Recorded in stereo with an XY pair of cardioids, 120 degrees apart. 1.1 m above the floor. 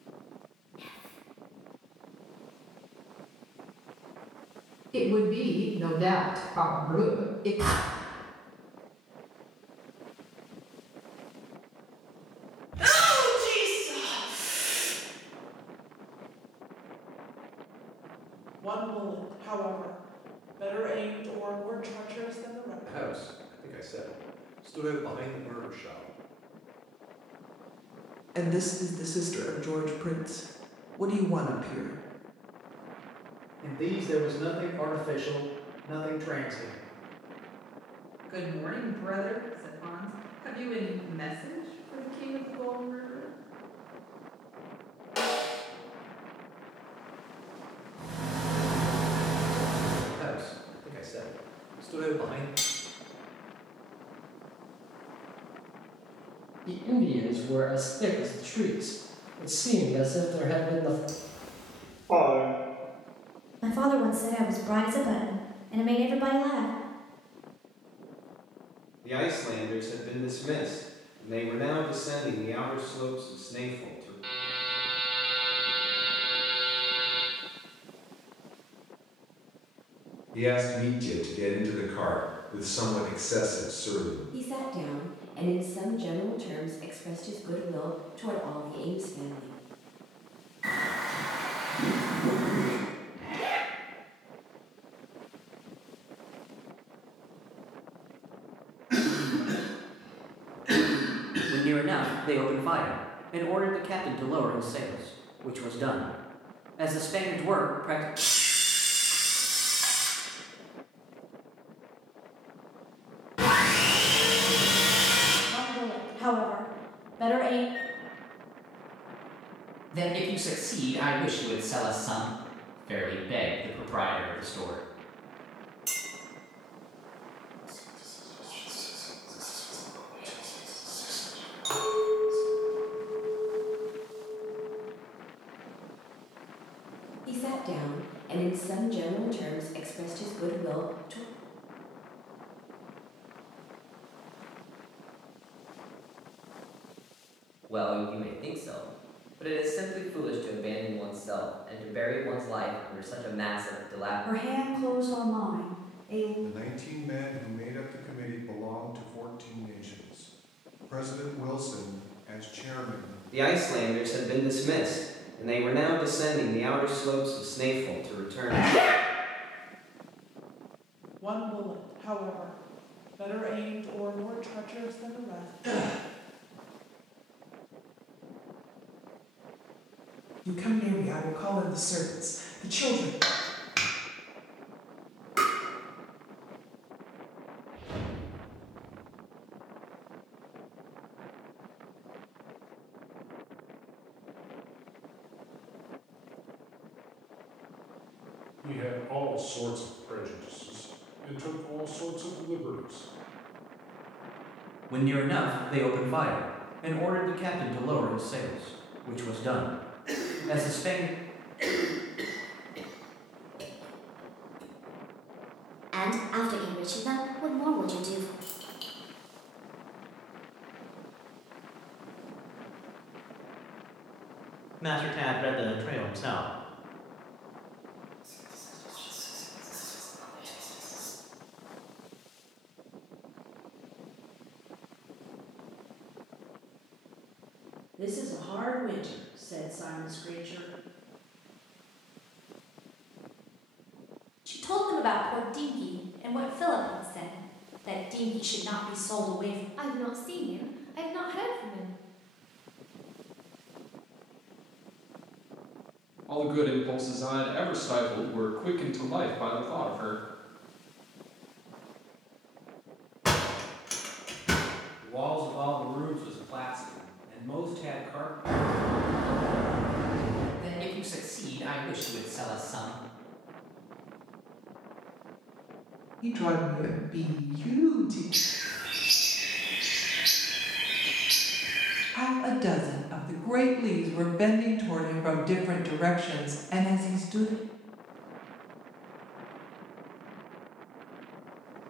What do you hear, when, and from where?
0.8 s whispering: 55° left, 0.5 m
4.9 s a woman speaking: 30° right, 1.0 m
7.6 s a whoosh: 25° right, 1.0 m
12.7 s a shout: 55° right, 0.9 m
18.6 s a woman speaking: 30° right, 0.8 m
22.9 s a man speaking: 45° right, 0.7 m
28.4 s a woman speaking: 5° right, 0.5 m
33.6 s a man speaking: 30° right, 0.7 m
38.3 s a woman speaking: 50° right, 0.8 m
45.2 s a snare drum: 45° left, 0.5 m
48.0 s a rattle: 35° right, 1.0 m
50.1 s a man speaking: 30° right, 0.6 m
52.6 s cutlery clinking: 60° left, 0.5 m
56.7 s a man speaking: straight ahead, 0.6 m
61.1 s laughter: 45° right, 0.7 m
63.6 s a woman speaking: 10° right, 0.6 m
69.0 s a man speaking: 70° left, 0.7 m
74.2 s a buzzer: 40° right, 0.8 m
80.3 s a man speaking: 60° left, 0.6 m
84.3 s a woman speaking: straight ahead, 0.7 m
90.6 s a bird: 30° right, 1.0 m
93.2 s a zipper: 40° right, 0.6 m
98.9 s a cough: 30° right, 1.0 m
101.5 s a man speaking: 50° right, 0.6 m
108.2 s a camera shutter: 35° right, 0.9 m
113.4 s sawing: 70° left, 0.6 m
115.5 s a woman speaking: 15° left, 0.6 m
117.7 s a flute: 40° left, 0.7 m
119.9 s a man speaking: 35° right, 1.1 m
125.9 s a clink: 35° right, 1.0 m
127.7 s whispering: 50° right, 0.9 m
131.7 s a clink: 35° right, 0.6 m
137.3 s a woman speaking: 45° left, 0.7 m
147.7 s a man speaking: 20° right, 0.7 m
154.2 s a woman speaking: 30° right, 1.0 m
156.4 s a man speaking: 55° left, 0.6 m
163.3 s a man speaking: 55° right, 0.8 m
168.5 s a zipper: 55° left, 0.7 m
171.2 s a woman speaking: straight ahead, 0.6 m
175.6 s a gasp: 30° right, 1.0 m
180.4 s a woman speaking: 45° left, 0.6 m
183.2 s a clap: 25° right, 0.5 m
185.4 s tapping: 20° right, 0.8 m
187.8 s a whoosh: 35° right, 0.6 m
198.6 s a man speaking: 40° right, 0.7 m
204.9 s a man speaking: 15° right, 0.7 m
210.1 s a cough: 25° right, 0.7 m
215.9 s a woman speaking: 50° right, 0.6 m
218.4 s keys jangling: 30° left, 0.5 m
224.8 s a man speaking: 25° left, 0.5 m
228.2 s whispering: 35° right, 0.8 m
238.0 s a woman speaking: 65° right, 0.6 m
244.5 s a woman speaking: 65° left, 0.6 m
249.8 s a woman speaking: 20° right, 0.6 m
256.3 s a man speaking: straight ahead, 0.7 m
263.2 s a door slam: 10° left, 0.6 m
265.0 s a man speaking: 35° right, 0.9 m
268.4 s a door slam: 55° right, 0.9 m
270.6 s a man speaking: 35° right, 1.0 m
272.0 s cutlery clinking: 65° left, 0.9 m
276.2 s a woman speaking: 60° left, 0.8 m
278.3 s a bird: 40° right, 0.6 m
282.1 s a woman speaking: straight ahead, 0.7 m